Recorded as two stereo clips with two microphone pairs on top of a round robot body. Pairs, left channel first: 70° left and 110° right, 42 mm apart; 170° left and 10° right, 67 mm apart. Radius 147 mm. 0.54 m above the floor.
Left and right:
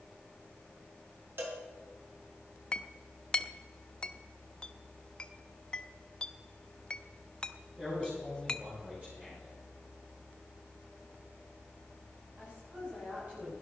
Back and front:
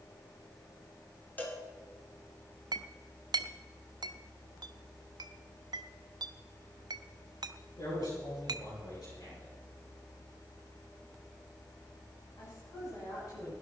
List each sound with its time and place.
1.4 s a cowbell: 130° right, 3 m
2.7 s a clink: straight ahead, 0.7 m
7.8 s a man speaking: 170° right, 7 m
12.4 s a woman speaking: 160° right, 6.5 m